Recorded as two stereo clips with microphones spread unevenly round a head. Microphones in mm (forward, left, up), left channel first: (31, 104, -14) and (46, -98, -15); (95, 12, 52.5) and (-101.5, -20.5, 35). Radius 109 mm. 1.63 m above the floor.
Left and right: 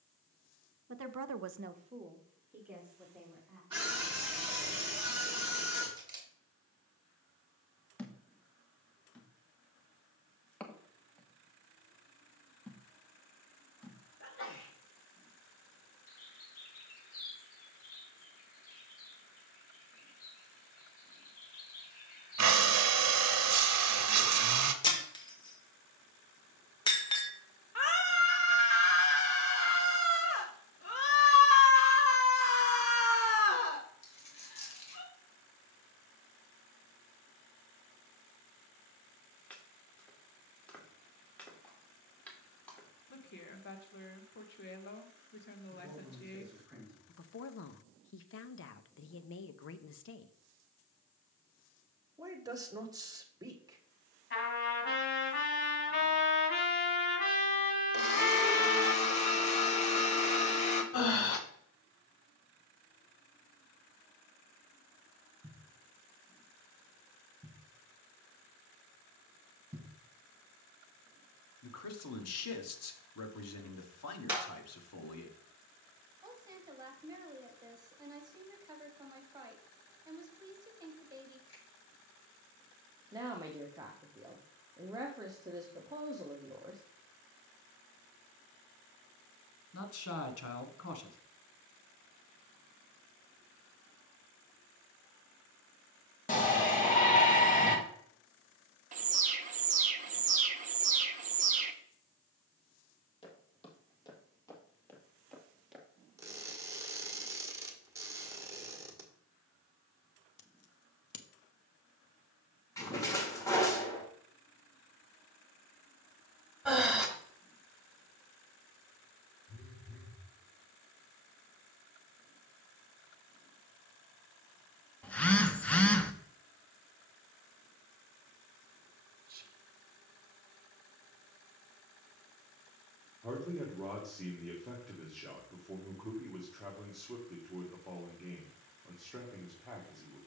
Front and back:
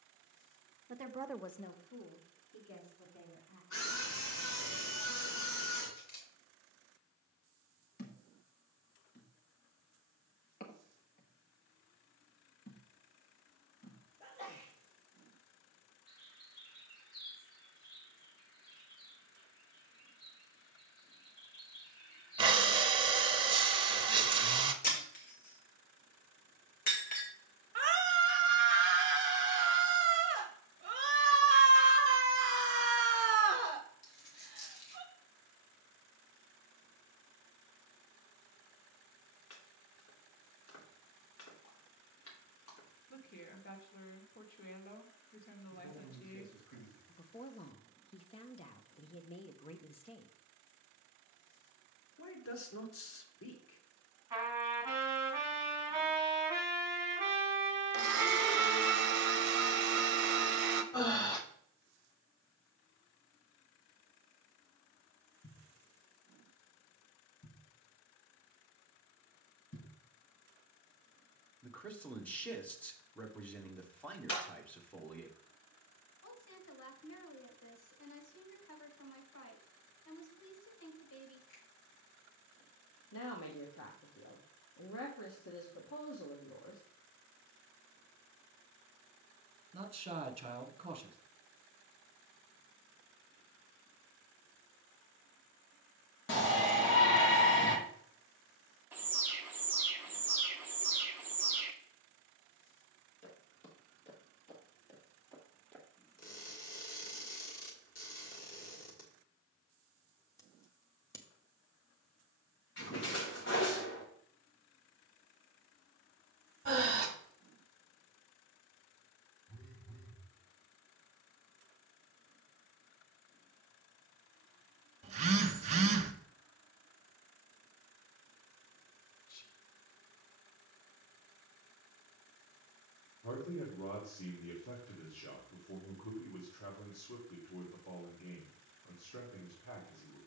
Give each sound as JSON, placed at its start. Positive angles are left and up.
{"t": 0.9, "sound": "a woman speaking", "azimuth_deg": -125, "distance_m": 0.8}
{"t": 3.7, "sound": "a scream", "azimuth_deg": -5, "distance_m": 4.0}
{"t": 6.0, "sound": "a camera shutter", "azimuth_deg": -20, "distance_m": 1.8}
{"t": 8.0, "sound": "a thud", "azimuth_deg": 15, "distance_m": 1.2}
{"t": 14.2, "sound": "a sneeze", "azimuth_deg": 70, "distance_m": 4.5}
{"t": 16.1, "sound": "a bird", "azimuth_deg": 70, "distance_m": 1.7}
{"t": 22.4, "sound": "breathing", "azimuth_deg": -105, "distance_m": 0.8}
{"t": 24.8, "sound": "breaking glass", "azimuth_deg": 35, "distance_m": 1.7}
{"t": 27.8, "sound": "a scream", "azimuth_deg": 140, "distance_m": 0.9}
{"t": 34.0, "sound": "a dropped coin", "azimuth_deg": 35, "distance_m": 2.5}
{"t": 39.5, "sound": "chopping", "azimuth_deg": 10, "distance_m": 2.0}
{"t": 43.1, "sound": "a woman speaking", "azimuth_deg": 55, "distance_m": 1.4}
{"t": 45.7, "sound": "a man speaking", "azimuth_deg": 0, "distance_m": 3.5}
{"t": 47.1, "sound": "a woman speaking", "azimuth_deg": 70, "distance_m": 0.7}
{"t": 52.2, "sound": "a woman speaking", "azimuth_deg": -15, "distance_m": 1.4}
{"t": 54.3, "sound": "a trumpet", "azimuth_deg": 110, "distance_m": 2.0}
{"t": 57.9, "sound": "a blender", "azimuth_deg": 155, "distance_m": 0.8}
{"t": 60.9, "sound": "breathing", "azimuth_deg": 80, "distance_m": 1.2}
{"t": 65.4, "sound": "a thud", "azimuth_deg": -10, "distance_m": 3.5}
{"t": 71.6, "sound": "a man speaking", "azimuth_deg": 95, "distance_m": 1.3}
{"t": 74.3, "sound": "a clap", "azimuth_deg": -5, "distance_m": 4.5}
{"t": 76.2, "sound": "a woman speaking", "azimuth_deg": -15, "distance_m": 1.9}
{"t": 81.5, "sound": "a finger snap", "azimuth_deg": 30, "distance_m": 5.0}
{"t": 83.1, "sound": "a woman speaking", "azimuth_deg": -10, "distance_m": 1.0}
{"t": 89.7, "sound": "a man speaking", "azimuth_deg": 125, "distance_m": 1.3}
{"t": 96.3, "sound": "a shout", "azimuth_deg": 40, "distance_m": 2.5}
{"t": 98.9, "sound": "an alarm", "azimuth_deg": -90, "distance_m": 0.8}
{"t": 103.2, "sound": "footsteps", "azimuth_deg": 45, "distance_m": 2.0}
{"t": 106.2, "sound": "crushing", "azimuth_deg": -15, "distance_m": 1.5}
{"t": 110.4, "sound": "scissors", "azimuth_deg": 85, "distance_m": 0.9}
{"t": 112.8, "sound": "a splash", "azimuth_deg": 25, "distance_m": 1.9}
{"t": 116.7, "sound": "breathing", "azimuth_deg": -170, "distance_m": 1.4}
{"t": 119.5, "sound": "a phone buzzing", "azimuth_deg": 80, "distance_m": 3.5}
{"t": 125.0, "sound": "a phone buzzing", "azimuth_deg": 165, "distance_m": 0.5}
{"t": 129.3, "sound": "whispering", "azimuth_deg": -40, "distance_m": 0.9}
{"t": 133.2, "sound": "a man speaking", "azimuth_deg": 5, "distance_m": 1.8}